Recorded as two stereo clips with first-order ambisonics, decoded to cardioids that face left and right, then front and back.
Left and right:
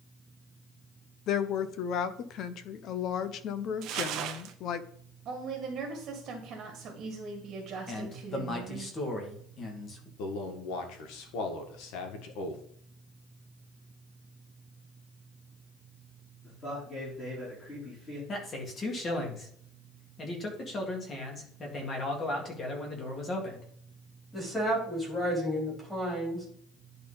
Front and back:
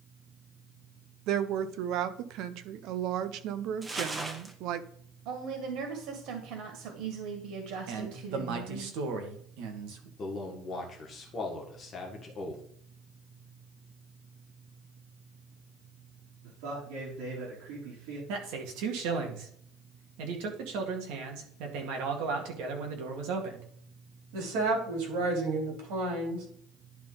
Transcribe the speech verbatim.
There were throughout the country a large number of gentlemen, like Only the nervous system cannot so easily be adjusted And to the the mighty movement. story ends. The lone watcher swallowed a savage oath. The thought gave David a creepy feeling. That saves two shillings. And he took the children's hands, that they might all go out together when the door was opened. The sap was rising in the pines,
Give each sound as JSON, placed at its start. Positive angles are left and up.
{"t": 1.3, "sound": "a woman speaking", "azimuth_deg": 140, "distance_m": 0.6}
{"t": 3.8, "sound": "crumpling", "azimuth_deg": -105, "distance_m": 0.8}
{"t": 5.2, "sound": "a woman speaking", "azimuth_deg": -145, "distance_m": 1.7}
{"t": 7.9, "sound": "a man speaking", "azimuth_deg": 160, "distance_m": 1.8}
{"t": 10.2, "sound": "a man speaking", "azimuth_deg": 70, "distance_m": 1.6}
{"t": 16.4, "sound": "a man speaking", "azimuth_deg": 160, "distance_m": 3.5}
{"t": 18.3, "sound": "a man speaking", "azimuth_deg": 160, "distance_m": 1.9}
{"t": 24.3, "sound": "a woman speaking", "azimuth_deg": 175, "distance_m": 3.5}